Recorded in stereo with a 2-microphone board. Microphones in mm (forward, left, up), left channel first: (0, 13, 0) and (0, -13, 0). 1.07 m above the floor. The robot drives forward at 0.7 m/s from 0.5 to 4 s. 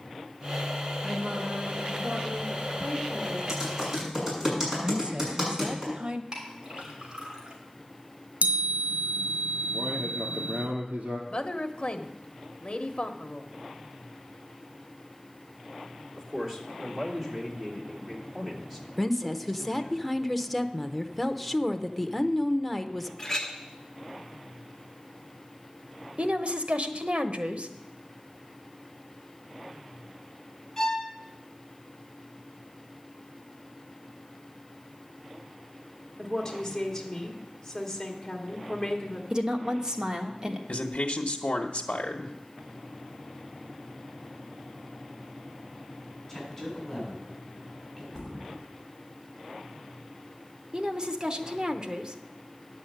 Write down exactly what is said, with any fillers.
Wyatt had got the brown of his eye. Mother of Claymont, Lady Fauntleroy. Of course, when one was radiated in great prominence. Princess, who sat behind her stepmother, felt sure that the unknown knight was... You know Missus Gushington Andrews? But what do you say to me, says Saint Cameron, or make of it? He did not once smile, and... His impatient scorn expired. Chapter eleven. You know Missus Gushington Andrews?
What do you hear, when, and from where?
1.0 s a woman speaking: 75° right (ahead or behind), 3.5 m; by 3.4 s 55° right (ahead or behind), 4 m
3.5 s typing on a keyboard: 15° right (ahead or behind), 6.5 m
4.8 s a woman speaking: 45° right (ahead or behind), 0.7 m
6.3 s a clink: 35° right (ahead or behind), 3 m
8.4 s a chime: 70° right (ahead or behind), 2.5 m
9.7 s a man speaking: 85° right, 1.8 m
11.3 s a woman speaking: 50° left (ahead or behind), 0.9 m
16.2 s a man speaking: 5° right (ahead or behind), 2.5 m
19.0 s a woman speaking: 5° left (ahead or behind), 0.6 m
23.2 s a clink: 20° left (ahead or behind), 1.6 m
26.2 s a woman speaking: 55° right (ahead or behind), 0.8 m
30.8 s a violin: 20° left (ahead or behind), 1.8 m
36.2 s a woman speaking: 25° left (ahead or behind), 2.5 m
39.3 s a woman speaking: 25° right (ahead or behind), 1.3 m
40.7 s a man speaking: 75° left (ahead or behind), 0.8 m
46.3 s a man speaking: 15° left (ahead or behind), 7.5 m
48.1 s a thud: 15° right (ahead or behind), 5 m
50.7 s a woman speaking: 30° right (ahead or behind), 0.9 m